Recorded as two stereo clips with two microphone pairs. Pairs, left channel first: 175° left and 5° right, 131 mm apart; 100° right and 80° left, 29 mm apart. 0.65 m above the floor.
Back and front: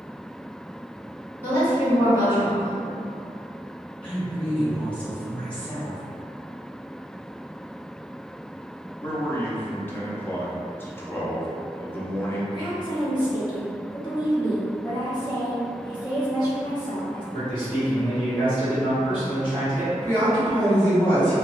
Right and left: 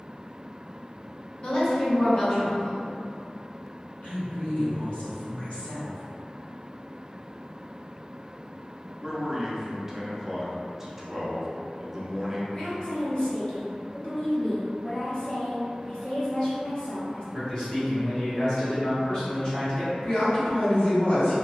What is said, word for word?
But let's hear more about your uncle. I'm grieving also for myself. Where were you from ten o'clock to twelve of the morning? Perhaps I am mistaken, but believe me, what I say, I say as much for myself as... Strictly speaking, Lady Augusta did not personally try to get... Preoccupied as he was, he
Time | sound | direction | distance
1.4 | a woman speaking | 70° right | 1.5 m
4.0 | a woman speaking | 110° right | 1.4 m
9.0 | a man speaking | 140° left | 0.6 m
12.5 | a woman speaking | 140° right | 1.1 m
17.3 | a man speaking | 150° right | 1.3 m
20.0 | a woman speaking | 110° right | 1.6 m